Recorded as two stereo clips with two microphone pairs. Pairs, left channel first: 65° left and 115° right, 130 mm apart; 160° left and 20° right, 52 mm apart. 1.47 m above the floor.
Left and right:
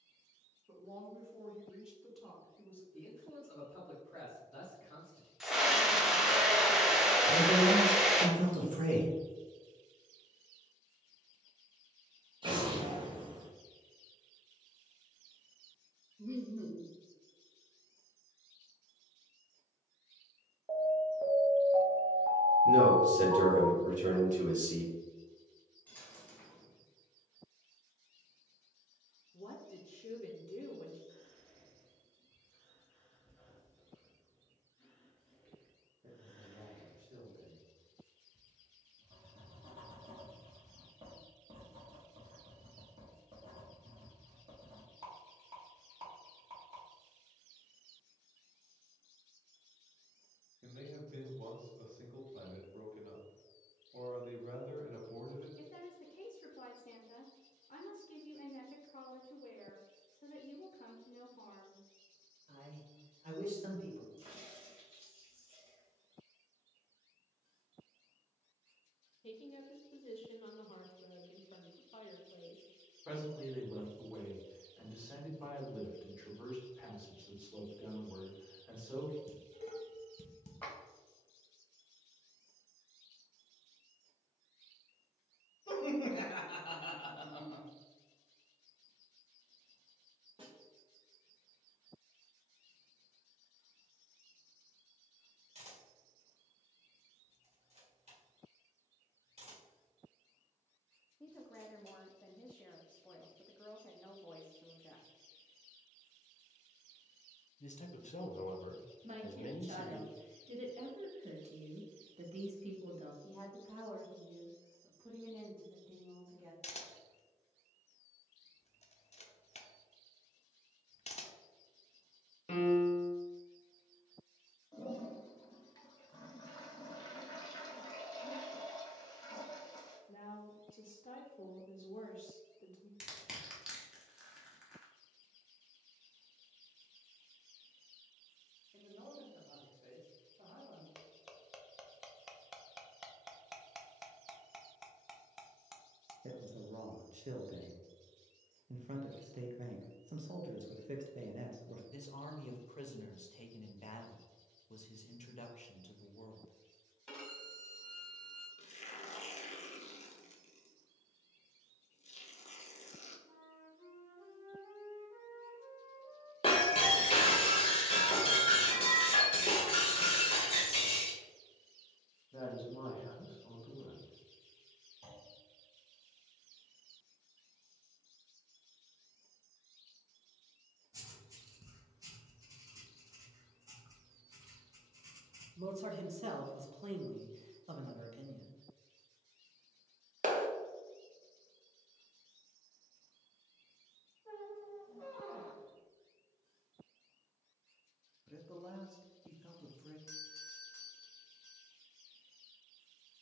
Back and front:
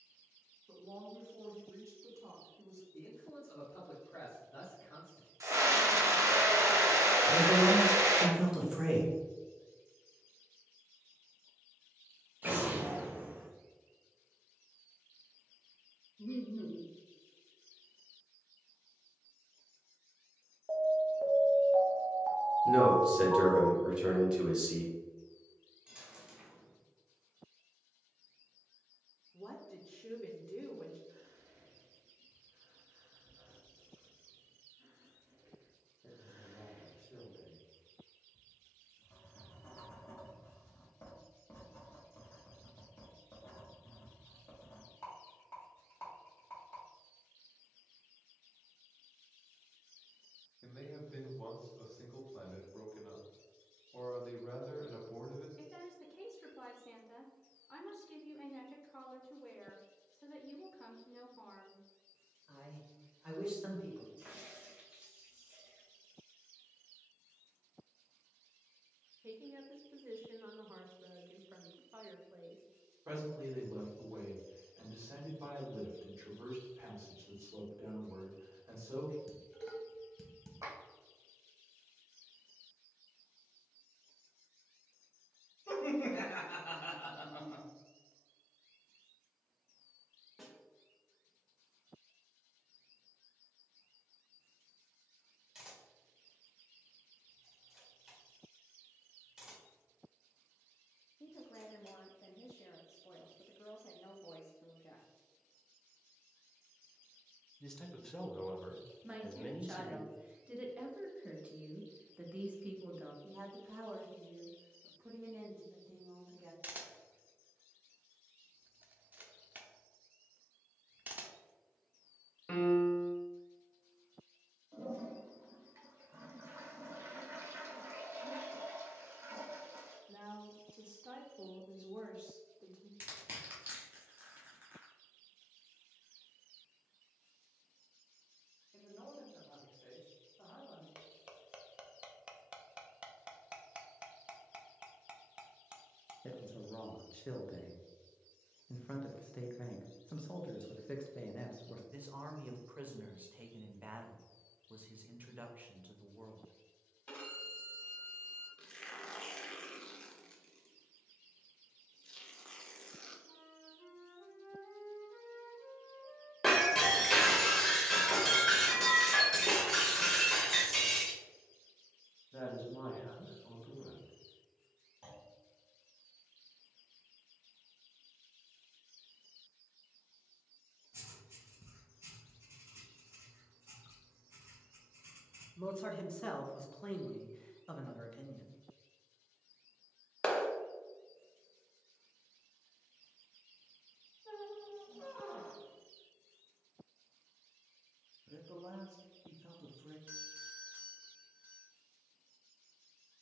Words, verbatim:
But long before he reached the top, he was... The influence of a public press thus constitutes... And at last he felt afraid. Mm-hmm. No, said Durham, returning to his seat. What did Shubin do when... It was a long, still day. It may have been once a single planet broken up. Or are they rather an abortive... If that is the case, replied Santa, I must give you a magic collar to wear, so that you will come to no harm. I... I wish some people... Taking up his position on the hearthrug in front of the fireplace. Presently they left the way, and descended by a lift and traversed a passage that sloped downward, and so... He took rather more than his share of the spoils, but the girls had no voice to object. This type of cell, however... My dear child, did it ever occur to you that these people don't... He had the power, he knew, of putting an end to the thing altogether. Now, to stifle is worse than to... In the northern aquatic space, the Highlands... It was a raw, chill day. In front of the state bank, some soldiers with fixed bayonets were... This army of prisoners taken in battle was his introduction to the world. That is my house on the right. Mozart himself was plainly of another opinion. But at the last, he felt afraid.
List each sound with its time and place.
0.7 s a woman speaking: 50° right, 1.6 m; by 2.8 s 10° right, 1.3 m
2.9 s a man speaking: 140° left, 1.1 m
5.4 s a scream: 30° right, 1.1 m
7.3 s a man speaking: 95° right, 1.3 m
12.4 s an explosion: 65° right, 0.8 m
16.2 s laughter: 175° left, 0.6 m
20.7 s an alarm: 80° right, 0.7 m
22.6 s a man speaking: 90° right, 1.6 m
25.9 s a dropped coin: 10° left, 1.0 m
29.3 s a woman speaking: 85° left, 0.6 m
31.1 s whispering: 15° right, 1.5 m
36.0 s a man speaking: 120° right, 1.3 m
38.3 s writing: 165° right, 1.4 m
45.0 s a rattle: 165° right, 1.6 m
50.6 s a man speaking: 120° right, 1.2 m
55.6 s a woman speaking: 85° left, 0.6 m
62.5 s a man speaking: 95° right, 1.6 m
64.2 s a crack: 80° right, 1.8 m
69.2 s a woman speaking: 25° left, 0.7 m
73.0 s a man speaking: 35° right, 1.9 m
79.3 s dishes clattering: 80° left, 0.8 m
80.6 s a clap: 15° right, 1.4 m
85.7 s laughter: 115° left, 1.1 m
90.4 s a snare drum: 100° right, 1.4 m
95.5 s a camera shutter: 95° right, 1.8 m
101.2 s a woman speaking: 140° left, 0.5 m
107.6 s a man speaking: 80° left, 0.6 m
109.0 s a woman speaking: 85° right, 0.9 m
113.2 s a woman speaking: 65° right, 1.5 m
116.6 s a camera shutter: 35° left, 0.5 m
122.5 s a piano: 100° left, 0.7 m
124.7 s a toilet flushing: 5° left, 0.8 m
130.1 s a woman speaking: 40° left, 0.5 m
133.0 s crushing: 30° right, 1.1 m
138.7 s a man speaking: 145° right, 1.4 m
140.9 s cutlery clinking: 25° right, 0.5 m
146.2 s a man speaking: 130° right, 0.6 m
151.9 s a man speaking: 35° left, 0.6 m
157.1 s a violin: 140° left, 1.4 m
158.6 s tearing paper: 90° left, 0.6 m
163.3 s a flute: 170° right, 1.2 m
166.4 s breaking glass: 80° left, 0.8 m
172.3 s a woman speaking: 115° left, 1.1 m
175.0 s a clunk: 90° right, 1.6 m
180.9 s writing: 50° right, 0.8 m
185.6 s a man speaking: 130° right, 0.6 m
190.2 s a clap: 125° right, 0.7 m
194.2 s a squeak: 120° left, 1.4 m
198.3 s a man speaking: 30° right, 0.6 m
200.1 s a doorbell: 10° left, 1.0 m